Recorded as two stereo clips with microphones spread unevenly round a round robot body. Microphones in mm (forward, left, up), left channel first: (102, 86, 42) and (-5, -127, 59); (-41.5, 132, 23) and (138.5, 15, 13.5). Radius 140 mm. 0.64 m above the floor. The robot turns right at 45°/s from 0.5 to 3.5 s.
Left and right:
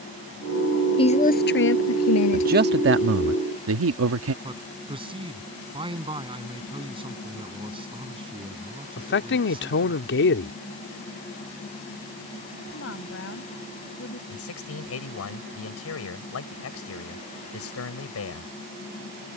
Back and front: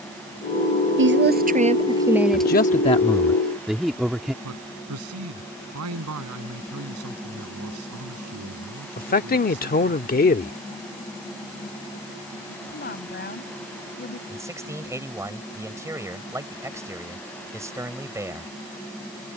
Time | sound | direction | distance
1.0 | a woman speaking | 5° right | ?
2.3 | a man speaking | 175° right | ?
4.4 | a man speaking | 50° right | ?
9.0 | a man speaking | 100° left | ?
12.7 | a woman speaking | 110° left | ?
14.3 | a man speaking | 45° left | ?